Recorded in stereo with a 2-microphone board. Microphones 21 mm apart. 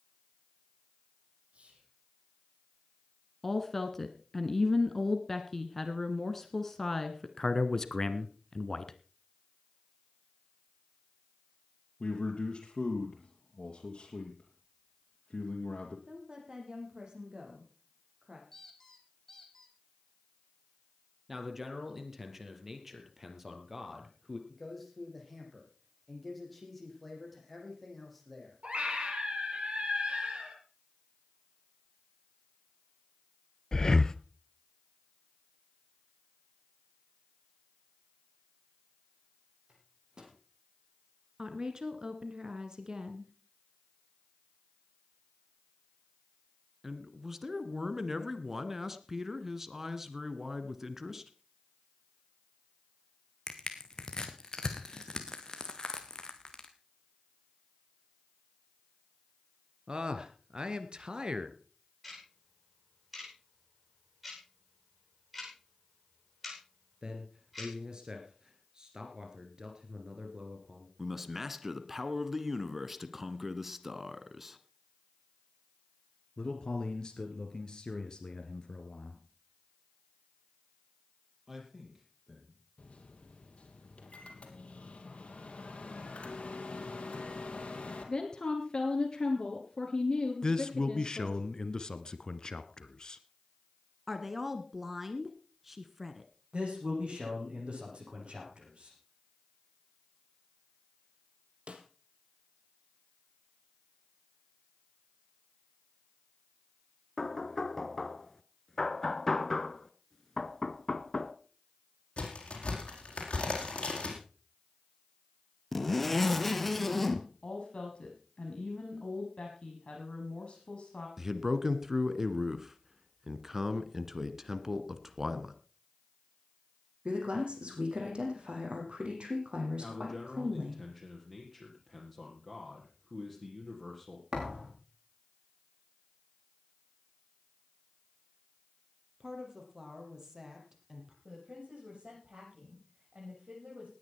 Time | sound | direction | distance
1.5 | whispering | 75° right (ahead or behind) | 4.5 m
3.4 | a woman speaking | 10° left (ahead or behind) | 1.2 m
7.4 | a man speaking | 25° left (ahead or behind) | 1.1 m
12.0 | a man speaking | 50° left (ahead or behind) | 2.5 m
16.1 | a woman speaking | 40° right (ahead or behind) | 5.5 m
18.5 | a squeak | 20° left (ahead or behind) | 3 m
21.3 | a man speaking | 15° right (ahead or behind) | 3 m
24.5 | a man speaking | 5° left (ahead or behind) | 6.5 m
28.6 | a scream | 70° right (ahead or behind) | 4.5 m
33.7 | breathing | 30° left (ahead or behind) | 0.7 m
39.7 | a microwave | 40° right (ahead or behind) | 4 m
41.4 | a woman speaking | 35° right (ahead or behind) | 1.4 m
46.8 | a man speaking | 15° right (ahead or behind) | 1.3 m
53.5 | crushing | 35° left (ahead or behind) | 2 m
59.9 | a man speaking | 45° right (ahead or behind) | 1.7 m
62.0 | ticking | centre (ahead or behind) | 10 m
67.0 | a man speaking | 35° right (ahead or behind) | 2 m
71.0 | a man speaking | 15° right (ahead or behind) | 1.1 m
76.4 | a man speaking | 40° left (ahead or behind) | 2.5 m
81.5 | a man speaking | 20° right (ahead or behind) | 5.5 m
82.8 | a microwave | 70° left (ahead or behind) | 3 m
88.1 | a woman speaking | 35° left (ahead or behind) | 2 m
90.4 | a man speaking | 35° left (ahead or behind) | 1.3 m
94.1 | a woman speaking | 10° right (ahead or behind) | 1.1 m
96.5 | a man speaking | 60° right (ahead or behind) | 8.5 m
101.7 | a snare drum | 65° right (ahead or behind) | 2.5 m
107.2 | knocking | 20° left (ahead or behind) | 1.0 m
112.2 | a crack | 65° left (ahead or behind) | 5 m
115.7 | a zipper | 10° left (ahead or behind) | 1.4 m
117.4 | a woman speaking | 60° left (ahead or behind) | 7.5 m
121.2 | a man speaking | 20° right (ahead or behind) | 1.3 m
127.0 | a woman speaking | 55° right (ahead or behind) | 5.5 m
129.8 | a man speaking | 10° right (ahead or behind) | 3.5 m
134.3 | a thud | 35° right (ahead or behind) | 6.5 m
139.2 | a woman speaking | 30° right (ahead or behind) | 4.5 m
141.2 | a woman speaking | 80° right | 8.5 m